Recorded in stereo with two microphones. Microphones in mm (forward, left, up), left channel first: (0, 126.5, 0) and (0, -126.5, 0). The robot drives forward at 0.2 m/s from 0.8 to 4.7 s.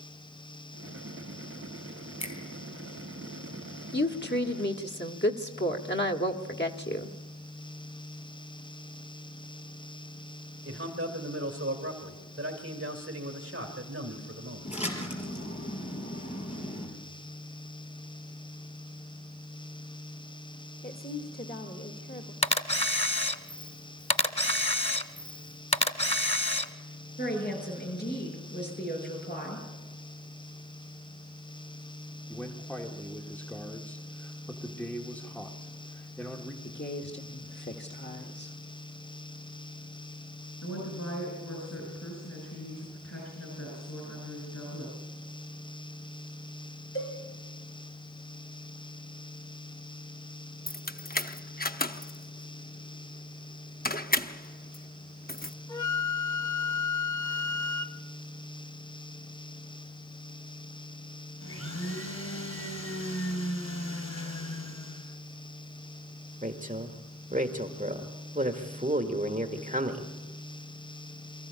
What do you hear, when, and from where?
2.2 s a finger snap: 25° left (ahead or behind), 2.5 m
3.9 s a woman speaking: 40° left (ahead or behind), 1.2 m
10.7 s a man speaking: 55° right (ahead or behind), 2.5 m
14.7 s a splash: 25° left (ahead or behind), 3.5 m
20.8 s a woman speaking: 35° left (ahead or behind), 1.4 m
22.4 s a camera shutter: 25° left (ahead or behind), 0.8 m
27.2 s a woman speaking: 40° left (ahead or behind), 7.5 m
32.3 s a man speaking: 5° left (ahead or behind), 1.5 m
36.6 s a woman speaking: 40° left (ahead or behind), 1.4 m
40.6 s a woman speaking: 80° left, 5.5 m
47.0 s a cowbell: 50° left (ahead or behind), 5.5 m
50.7 s keys jangling: 35° left (ahead or behind), 0.7 m
55.7 s a flute: 10° left (ahead or behind), 0.9 m
61.4 s a blender: 65° left (ahead or behind), 3 m
66.4 s a woman speaking: 30° right (ahead or behind), 1.5 m